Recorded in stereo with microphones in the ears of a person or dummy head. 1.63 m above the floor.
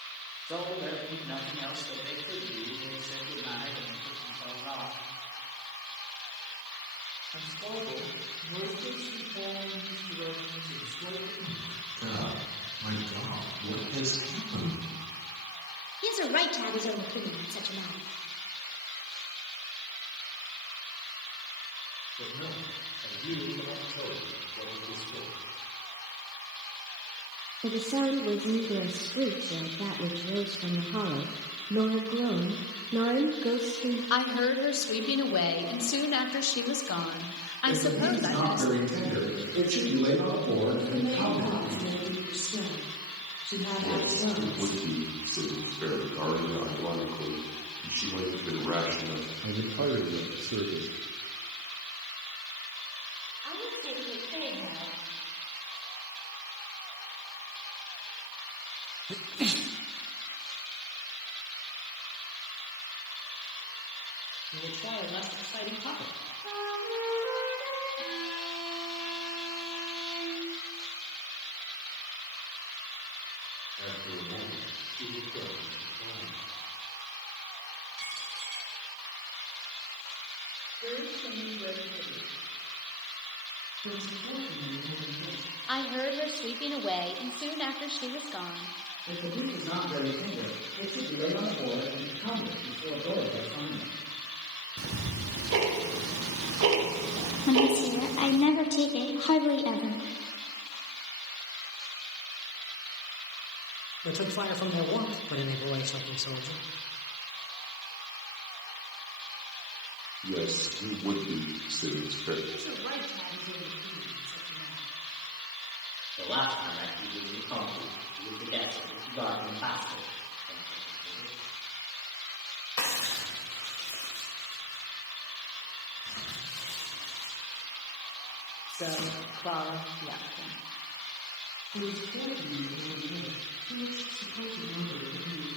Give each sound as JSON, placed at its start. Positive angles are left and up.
{"t": 0.5, "sound": "a man speaking", "side_deg": 0, "distance_m": 2.5}
{"t": 7.3, "sound": "a man speaking", "side_deg": -30, "distance_m": 3.0}
{"t": 11.4, "sound": "a man speaking", "side_deg": -45, "distance_m": 3.0}
{"t": 16.0, "sound": "a woman speaking", "side_deg": 50, "distance_m": 1.1}
{"t": 22.2, "sound": "a man speaking", "side_deg": 50, "distance_m": 3.0}
{"t": 27.6, "sound": "a woman speaking", "side_deg": -15, "distance_m": 0.6}
{"t": 34.1, "sound": "a woman speaking", "side_deg": 80, "distance_m": 1.0}
{"t": 37.7, "sound": "a man speaking", "side_deg": -60, "distance_m": 4.0}
{"t": 40.8, "sound": "a woman speaking", "side_deg": 30, "distance_m": 2.5}
{"t": 43.8, "sound": "a man speaking", "side_deg": -5, "distance_m": 2.5}
{"t": 49.4, "sound": "a man speaking", "side_deg": -70, "distance_m": 1.0}
{"t": 53.4, "sound": "a woman speaking", "side_deg": -15, "distance_m": 4.0}
{"t": 59.1, "sound": "a sneeze", "side_deg": -10, "distance_m": 0.5}
{"t": 64.5, "sound": "a man speaking", "side_deg": 30, "distance_m": 0.9}
{"t": 66.4, "sound": "a flute", "side_deg": -15, "distance_m": 3.0}
{"t": 68.0, "sound": "a violin", "side_deg": 0, "distance_m": 1.8}
{"t": 73.8, "sound": "a man speaking", "side_deg": 40, "distance_m": 4.0}
{"t": 78.0, "sound": "a dropped coin", "side_deg": -65, "distance_m": 3.5}
{"t": 80.8, "sound": "a woman speaking", "side_deg": -15, "distance_m": 5.5}
{"t": 83.8, "sound": "a woman speaking", "side_deg": -75, "distance_m": 2.5}
{"t": 85.7, "sound": "a woman speaking", "side_deg": 10, "distance_m": 0.7}
{"t": 89.1, "sound": "a man speaking", "side_deg": 20, "distance_m": 3.0}
{"t": 94.8, "sound": "ticking", "side_deg": -65, "distance_m": 1.4}
{"t": 97.5, "sound": "a woman speaking", "side_deg": 30, "distance_m": 0.7}
{"t": 104.0, "sound": "a man speaking", "side_deg": 80, "distance_m": 1.0}
{"t": 110.2, "sound": "a man speaking", "side_deg": -20, "distance_m": 1.3}
{"t": 112.5, "sound": "a woman speaking", "side_deg": -80, "distance_m": 2.0}
{"t": 116.2, "sound": "a man speaking", "side_deg": 10, "distance_m": 4.5}
{"t": 122.8, "sound": "a drawer", "side_deg": 20, "distance_m": 3.5}
{"t": 128.7, "sound": "a woman speaking", "side_deg": 20, "distance_m": 1.1}
{"t": 131.7, "sound": "a woman speaking", "side_deg": 45, "distance_m": 2.5}